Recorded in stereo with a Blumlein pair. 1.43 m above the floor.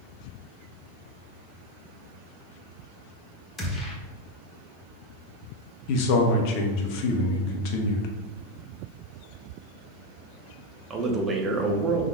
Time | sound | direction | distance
3.6 | a gunshot | 15° left | 1.2 m
5.9 | a man speaking | 45° left | 0.9 m
10.9 | a man speaking | 20° right | 1.0 m